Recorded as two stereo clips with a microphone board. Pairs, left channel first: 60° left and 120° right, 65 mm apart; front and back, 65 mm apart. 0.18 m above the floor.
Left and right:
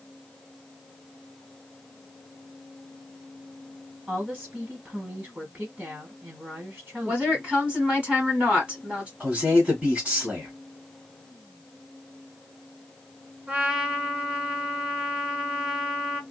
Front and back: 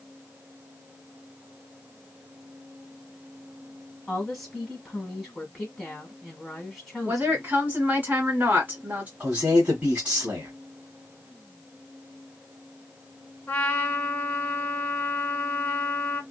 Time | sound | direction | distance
4.1 | a woman speaking | 85° right | 1.1 m
7.0 | a woman speaking | 170° right | 1.2 m
9.2 | a man speaking | 160° right | 1.3 m
13.5 | a trumpet | 55° right | 0.8 m